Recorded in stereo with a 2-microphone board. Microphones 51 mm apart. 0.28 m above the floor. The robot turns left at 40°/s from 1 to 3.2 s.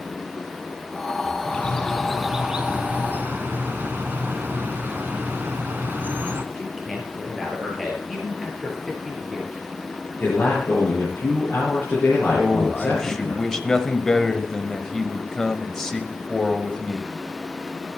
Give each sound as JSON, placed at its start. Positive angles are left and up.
{"t": 1.4, "sound": "a bird", "azimuth_deg": 25, "distance_m": 0.9}
{"t": 6.5, "sound": "a man speaking", "side_deg": 0, "distance_m": 4.5}
{"t": 10.2, "sound": "a man speaking", "side_deg": 30, "distance_m": 5.5}
{"t": 12.3, "sound": "a man speaking", "side_deg": 10, "distance_m": 1.0}